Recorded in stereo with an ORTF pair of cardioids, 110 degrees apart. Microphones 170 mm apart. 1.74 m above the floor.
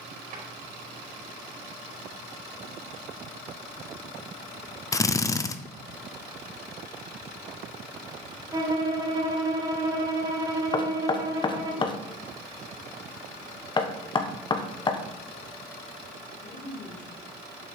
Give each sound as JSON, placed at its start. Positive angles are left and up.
{"t": 0.3, "sound": "a drawer", "azimuth_deg": -50, "distance_m": 3.5}
{"t": 4.9, "sound": "a drill", "azimuth_deg": 20, "distance_m": 0.6}
{"t": 8.5, "sound": "a violin", "azimuth_deg": -20, "distance_m": 1.4}
{"t": 10.7, "sound": "knocking", "azimuth_deg": 30, "distance_m": 1.1}
{"t": 16.4, "sound": "a woman speaking", "azimuth_deg": 45, "distance_m": 2.5}